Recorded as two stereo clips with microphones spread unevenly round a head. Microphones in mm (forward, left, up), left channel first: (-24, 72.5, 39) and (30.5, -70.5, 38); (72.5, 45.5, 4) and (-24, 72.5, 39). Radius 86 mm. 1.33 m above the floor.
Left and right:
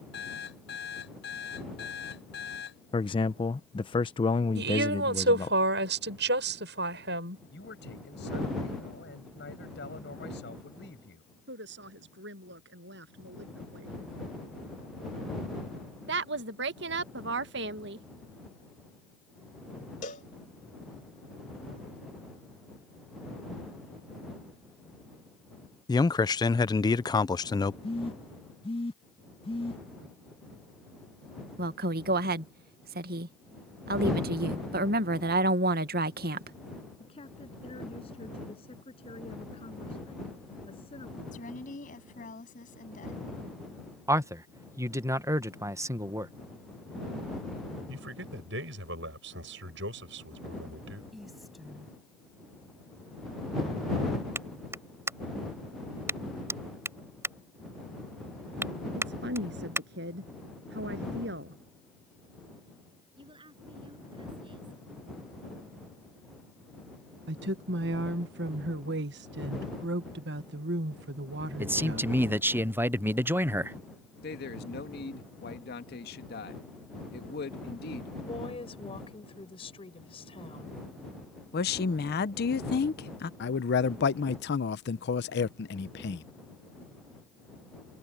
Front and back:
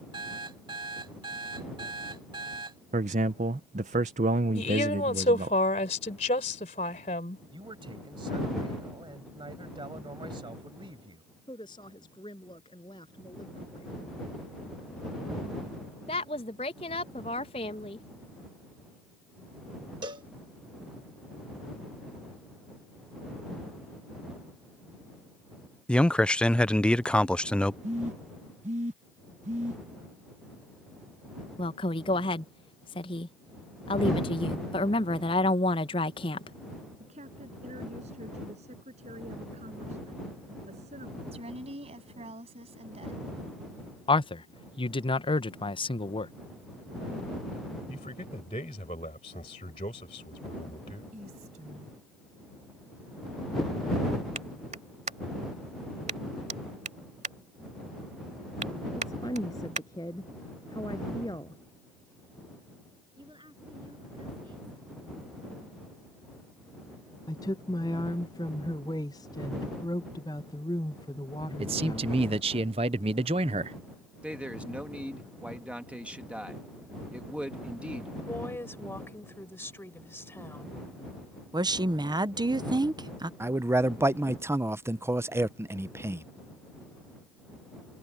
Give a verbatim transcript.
For example, the first dwelling we visited was about... He even went so far as to justify him. You were taken suddenly, and neither Della nor myself would leave you. Huda saw his grim look and laughed malignantly. That was the breaking up of our family. The young Christian had indeed accomplished a noble... Well, Cody, go ahead, said he. I'll leave it to you, but remember that I don't want a dry camp. The captain introduced her to the Secretary of Commerce, a synonym. Serenity of paralysis and death. Arthur, you did not urge it by a single word. You forget that days have elapsed since Sir Joseph's was born, too. Easter. It's funny, said the kid, how I feel. You will ask me I took my arm from her waist and groped about the room for the water. It seemed to me that she invited me to join her. Say there is no need why Dante should die. It would, indeed. The boy is walking through the street of his town. Was she mad, do you think? I, I would rather bite my tongue off than cause Ayrton any pain.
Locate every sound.
0.1 s an alarm clock: 130° left
2.9 s a man speaking: 170° left
4.5 s a woman speaking: 55° right
7.5 s a man speaking: 130° left
11.5 s a woman speaking: 80° right
16.1 s a woman speaking: 65° right
20.0 s a cowbell: 150° left
25.9 s a man speaking: 50° left
27.8 s a phone buzzing: 165° left
31.6 s a woman speaking: 50° right
37.0 s a woman speaking: 170° left
41.3 s a woman speaking: 155° left
44.1 s a man speaking: straight ahead
47.9 s a man speaking: 70° right
51.1 s a woman speaking: 160° right
54.4 s a clap: 145° right
59.0 s a woman speaking: 85° right
63.2 s a woman speaking: 130° right
67.3 s a woman speaking: 80° right
71.6 s a man speaking: 145° right
74.2 s a man speaking: 90° left
78.3 s a woman speaking: 55° left
81.5 s a woman speaking: 110° left
83.4 s a man speaking: 100° left